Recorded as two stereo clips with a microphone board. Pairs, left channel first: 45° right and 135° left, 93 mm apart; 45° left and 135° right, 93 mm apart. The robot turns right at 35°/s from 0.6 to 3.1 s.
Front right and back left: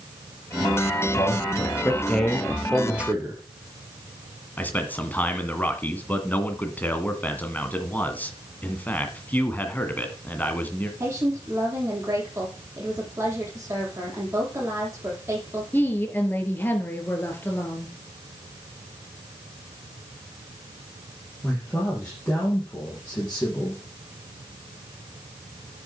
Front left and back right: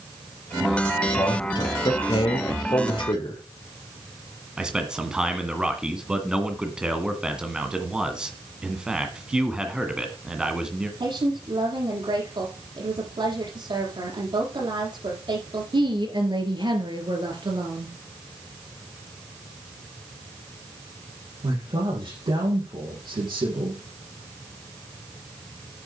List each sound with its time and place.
1.1 s a man speaking: 5° right, 3 m; by 3.4 s 60° left, 3 m
4.6 s a man speaking: 70° right, 1.8 m
11.0 s a woman speaking: 160° right, 6 m
15.7 s a woman speaking: 110° right, 3 m
21.4 s a man speaking: 115° right, 5 m